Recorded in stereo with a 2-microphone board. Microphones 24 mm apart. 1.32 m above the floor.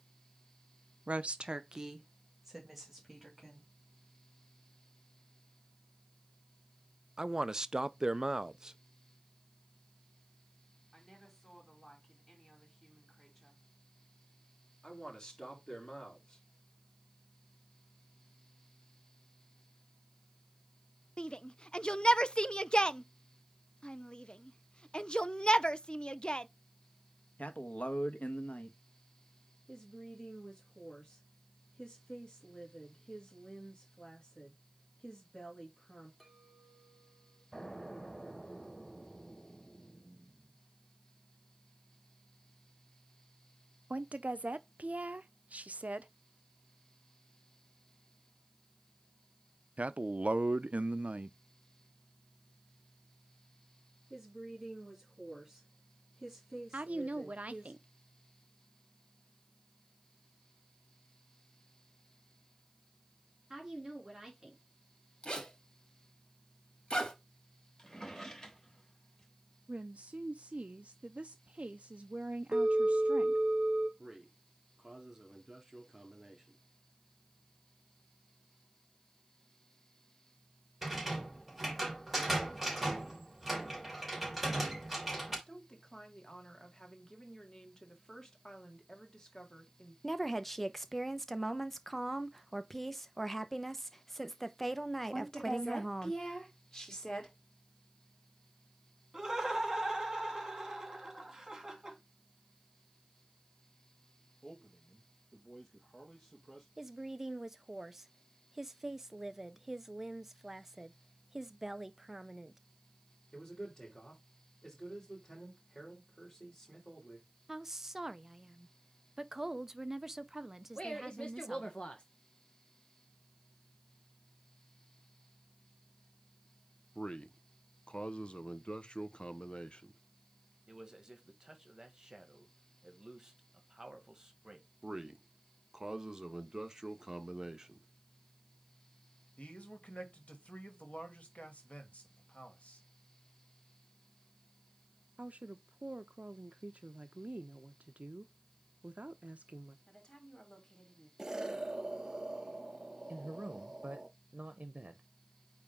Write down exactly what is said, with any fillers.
"Roast turkey," said Missus Peterkin. "I want to stop their mouths." "I never saw the like in any other human creature." "I want to stop their mouths." "Leaving, and you'll never see me again." "I'm leaving, and you'll never see me again." Cat lowed in the night. His breathing was hoarse, his face livid, his limbs flaccid, his belly plump. "Want the Gazette, Pierre?" she said. Cat lowed in the night. His breathing was hoarse, his face How do you livid, know what I his... think? How do you know what I think? Rim soon sees that this pace is wearing out her strength. Three. Causes of industrial combination. Don't decline the honor of having given your name to the first island ever discovered in... Never had she experienced a moment's calm or peace or happiness since the fatal night of quitting her home. Pierre, she said. Opening, the boys could hardly suppress... His breathing was hoarse, his face livid, his limbs flaccid, his belly prominent. It was a good takeoff, as good as Lieutenant Harold Percy Smith Oldwick. How sorry I am, but colds were never so prevalent as Where they have been this Mister Wilberfloss? Three. Causes of industrial combination. It was as if the touch of that shadow had loosed a powerful spring. Three. Causes of industrial combination. These were connected to three of the largest gas vents in the palace. How should a poor crawling creature like me know what to do without asking my... By the time you are located in... In her room, but not in bed.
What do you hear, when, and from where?
1.1 s a woman speaking: 60° right (ahead or behind), 0.6 m; by 3.7 s 5° right (ahead or behind), 3.5 m
7.2 s a man speaking: 25° right (ahead or behind), 0.5 m
10.9 s a woman speaking: 10° left (ahead or behind), 4.5 m
14.8 s a man speaking: 25° left (ahead or behind), 3 m
21.2 s a shout: 40° left (ahead or behind), 0.5 m
27.4 s a man speaking: 75° left (ahead or behind), 1.5 m
29.7 s a woman speaking: 30° left (ahead or behind), 2.5 m
36.2 s a clink: 5° left (ahead or behind), 2.5 m
37.5 s an explosion: 5° left (ahead or behind), 4.5 m
43.9 s a woman speaking: 70° right (ahead or behind), 0.7 m
49.8 s a man speaking: 60° right (ahead or behind), 0.6 m
54.1 s a woman speaking: 20° right (ahead or behind), 3 m
56.7 s a woman speaking: 70° right (ahead or behind), 0.7 m
63.5 s a woman speaking: 20° right (ahead or behind), 3 m
65.2 s a zipper: 35° left (ahead or behind), 3 m
67.8 s a drawer: 20° left (ahead or behind), 3.5 m
69.7 s a woman speaking: 55° right (ahead or behind), 0.6 m
72.5 s a bell: 30° right (ahead or behind), 1.4 m
74.0 s a man speaking: 20° right (ahead or behind), 3 m
80.8 s a rattle: 5° right (ahead or behind), 3 m
85.5 s a woman speaking: 30° left (ahead or behind), 2.5 m
90.0 s a woman speaking: 5° left (ahead or behind), 0.9 m
95.1 s a woman speaking: 25° left (ahead or behind), 4 m
99.1 s laughter: 25° right (ahead or behind), 2.5 m
104.4 s a man speaking: 20° left (ahead or behind), 1.4 m
106.8 s a woman speaking: 15° right (ahead or behind), 0.7 m
113.3 s a man speaking: 20° left (ahead or behind), 4 m
117.5 s a woman speaking: 15° right (ahead or behind), 0.6 m
120.8 s a woman speaking: 40° left (ahead or behind), 1.3 m
127.0 s a man speaking: 45° left (ahead or behind), 0.9 m
130.7 s a man speaking: 20° right (ahead or behind), 1.7 m
134.8 s a man speaking: 20° right (ahead or behind), 1.2 m
139.4 s a man speaking: 60° left (ahead or behind), 2.5 m
145.2 s a woman speaking: 70° right (ahead or behind), 0.7 m
149.9 s a woman speaking: 25° left (ahead or behind), 3.5 m
151.2 s an explosion: 25° right (ahead or behind), 0.8 m
153.1 s a man speaking: 80° right, 0.9 m